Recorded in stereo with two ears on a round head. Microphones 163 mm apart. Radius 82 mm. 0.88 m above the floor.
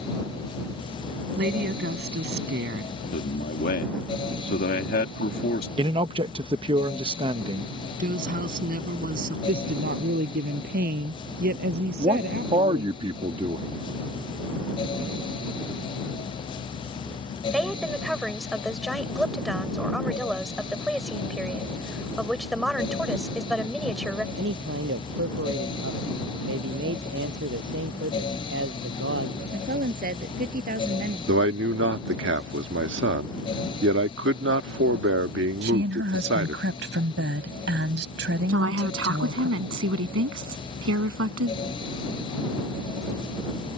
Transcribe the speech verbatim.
Lady Augusta scared. In my way, so that I had perforce. In an object of the pure understanding. Joe's house never was so. This did not really give him pain, yet as he said. What after, are you people doing? They had been the coverings of those giant glyptodons or armadillos of the Pliocene period, of which the modern tortoise is but a miniature rep. Any kind of perforated eye may be made to answer the same purpose as the god. McClellan said that fifty thousand men... Though I knew not the calf was my son, yet I could not forbear being moved she and her at the sight of crept from bed and treading... Shall I have a talk with him and see what he thinks? Pierre reflected.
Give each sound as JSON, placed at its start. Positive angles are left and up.
{"t": 1.4, "sound": "a woman speaking", "side_deg": -60}
{"t": 3.1, "sound": "a man speaking", "side_deg": 55}
{"t": 5.8, "sound": "a man speaking", "side_deg": -30}
{"t": 8.0, "sound": "a woman speaking", "side_deg": -50}
{"t": 9.5, "sound": "a woman speaking", "side_deg": -55}
{"t": 12.0, "sound": "a man speaking", "side_deg": -30}
{"t": 17.5, "sound": "a woman speaking", "side_deg": 0}
{"t": 24.4, "sound": "a man speaking", "side_deg": -70}
{"t": 29.5, "sound": "a woman speaking", "side_deg": -50}
{"t": 31.3, "sound": "a man speaking", "side_deg": -70}
{"t": 35.6, "sound": "a woman speaking", "side_deg": -65}
{"t": 38.5, "sound": "a woman speaking", "side_deg": -85}